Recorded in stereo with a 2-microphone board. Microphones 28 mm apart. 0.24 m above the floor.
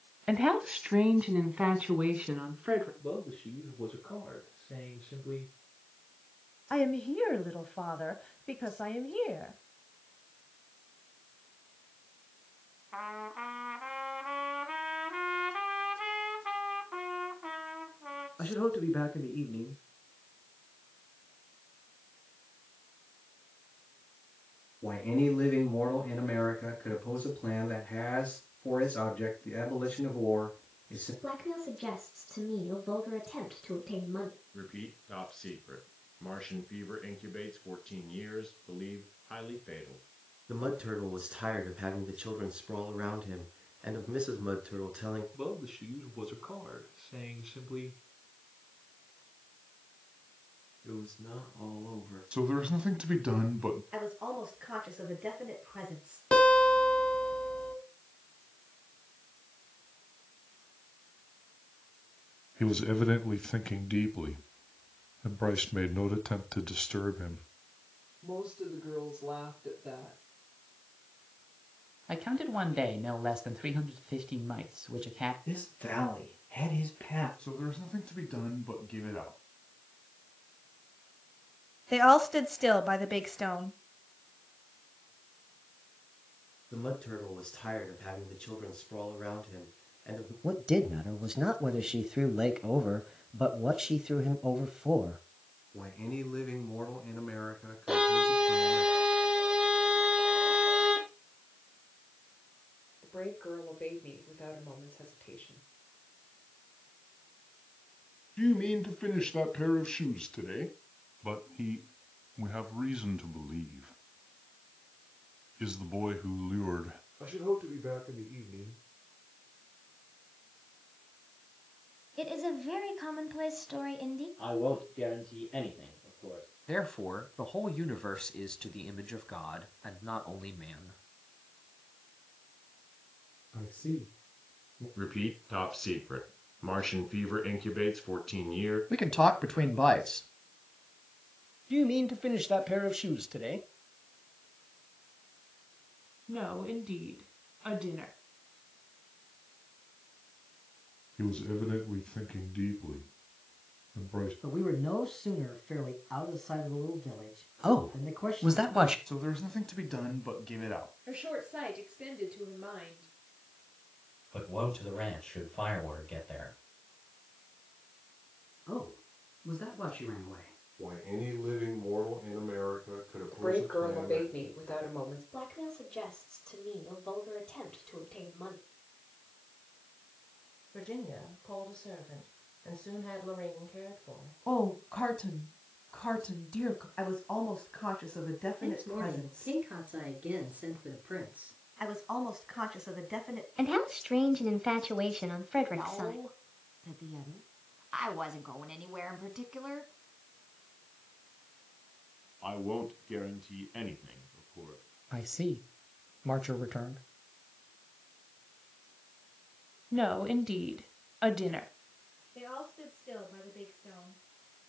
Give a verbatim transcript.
And how strange an infatuation on Frederick. Above the sheet was a card saying simply, I am here, little father, because I am here. I should hope to be back in the evening. Why any living mortal in America could oppose a plan that has for its object the abolition of war is... Blackmail suggests to me a vulgar attempt to obtain money. Repeat, top secret. Martian fever incubates fourteen years, believed highly fatal. The Mud Turtle was tired of having the children sprawl around him, and of Missus Mud Turtle telling... Above the shoes was a card saying simply... It was not all over. So there was nothing to be done, but... I was almost conscious of a definite presence. He was evidently thinking deeply, and Bryce made no attempt to disturb him. Most of the girls laughed at that. I counted one day no less than three hundred fifty mice, which a cat... This valley had his path. So there was nothing to be done but give it up. They all stood still by the big stone. The Mud Turtle was tired of having the children sprawl around him, and of... What did matter was not whether she threw Lake over, but what she threw him over for. Why any living mortal in America could oppose a plan... The brave girl obeyed me without a moment's hesitation. Do you mean to finish that pair of shoes today? But he, we have reason to believe, is the boy who lured... I should hope to be back in the evening. It is a very commonplace story, Indy. I won't guarantee anything, of course. Therefore, the whole universe is to the image of God, and not only man. I see. Repeat, top secret. Martian fever incubates fourteen years. We can talk between bites. Do you mean to finish that pair of shoes today? No, indeed. A dinner. He was evidently thinking deeply. And Bryce... But we were no sooner fairly out of the sight of the little village... Oh, than the question was that much? So there was nothing to be done but give it up. Her short sight extended to her mind. But woe to the ranch should Fireword get there. Oh, was that why she ran away? Why any living mortal in America could oppose a brave girl obeyed me without a moment's... Blackmail suggests to me a vulgar attempt to obtain money. Virginia called a servant, and soon had Lorraine cared for. Oh, Carton, Carton, dear, I was almost conscious of a definite presence. King Katsai again sent for the prince. I was almost conscious of a definite... And how strange an infatuation on Frederick's side, said the other. I wasn't going anywhere in particular. I won't guarantee anything, of course. I see, Marcher returned. No, indeed. A dinner. They all stood still by the big stone.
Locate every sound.
0.3 s a woman speaking: 20° right (ahead or behind), 1.1 m; by 2.9 s 60° right (ahead or behind), 2.5 m
3.0 s a man speaking: 40° left (ahead or behind), 3 m
6.7 s a woman speaking: 30° left (ahead or behind), 1.3 m
12.9 s a trumpet: 25° right (ahead or behind), 1.4 m
18.4 s a man speaking: 65° left (ahead or behind), 2.5 m
24.8 s a man speaking: 65° left (ahead or behind), 4 m
31.2 s a woman speaking: 15° left (ahead or behind), 3.5 m
34.5 s a man speaking: 25° left (ahead or behind), 3 m
40.5 s a man speaking: 35° right (ahead or behind), 2.5 m
45.3 s a man speaking: 10° right (ahead or behind), 3 m
50.8 s a man speaking: 50° left (ahead or behind), 4 m
52.3 s a man speaking: 40° right (ahead or behind), 1.6 m
53.9 s a woman speaking: 40° right (ahead or behind), 6 m
56.3 s a guitar: 45° left (ahead or behind), 1.9 m
62.6 s a man speaking: 30° left (ahead or behind), 1.0 m
68.2 s a woman speaking: 35° right (ahead or behind), 6.5 m
72.1 s a man speaking: 30° right (ahead or behind), 1.3 m
75.5 s a man speaking: 75° left (ahead or behind), 4 m
77.4 s a man speaking: 40° left (ahead or behind), 2 m
81.9 s a woman speaking: 5° left (ahead or behind), 1.0 m
86.7 s a man speaking: 40° left (ahead or behind), 4 m
90.4 s a man speaking: 20° right (ahead or behind), 1.0 m
95.7 s a man speaking: 30° left (ahead or behind), 2 m
97.9 s a violin: 30° right (ahead or behind), 2 m
103.0 s a woman speaking: 75° left (ahead or behind), 4 m
108.4 s a man speaking: 30° left (ahead or behind), 1.7 m
111.2 s a man speaking: 30° right (ahead or behind), 1.2 m
117.2 s a man speaking: 70° right (ahead or behind), 4 m
122.2 s a woman speaking: centre (ahead or behind), 1.6 m
124.4 s a man speaking: 25° left (ahead or behind), 5 m
126.7 s a man speaking: 30° left (ahead or behind), 1.2 m
133.5 s a man speaking: 60° left (ahead or behind), 3.5 m
135.0 s a man speaking: 15° left (ahead or behind), 2.5 m
138.9 s a man speaking: 20° left (ahead or behind), 1.3 m
141.7 s a man speaking: 15° right (ahead or behind), 0.9 m
146.3 s a woman speaking: 30° right (ahead or behind), 2.5 m
151.2 s a man speaking: 40° left (ahead or behind), 1.7 m
154.4 s a man speaking: 15° left (ahead or behind), 1.5 m
157.6 s a man speaking: 20° right (ahead or behind), 1.2 m
159.1 s a man speaking: 20° left (ahead or behind), 1.9 m
161.1 s a woman speaking: 35° right (ahead or behind), 5 m
164.3 s a man speaking: 25° left (ahead or behind), 7.5 m
168.7 s a man speaking: 50° left (ahead or behind), 2.5 m
170.8 s a man speaking: 60° right (ahead or behind), 6 m
173.3 s a woman speaking: 65° left (ahead or behind), 7.5 m
175.3 s a woman speaking: 30° left (ahead or behind), 7 m
180.7 s a woman speaking: 35° left (ahead or behind), 3.5 m
184.5 s a woman speaking: 45° left (ahead or behind), 1.5 m
187.0 s a woman speaking: 40° left (ahead or behind), 1.8 m
188.6 s a woman speaking: 70° right (ahead or behind), 3.5 m
191.8 s a woman speaking: 20° right (ahead or behind), 2.5 m
193.6 s a woman speaking: 20° right (ahead or behind), 1.3 m
195.7 s a woman speaking: 25° right (ahead or behind), 1.7 m
202.4 s a man speaking: 5° right (ahead or behind), 1.8 m
205.1 s a man speaking: 10° right (ahead or behind), 0.9 m
209.9 s a woman speaking: 15° right (ahead or behind), 1.0 m
212.3 s a woman speaking: 40° left (ahead or behind), 6.5 m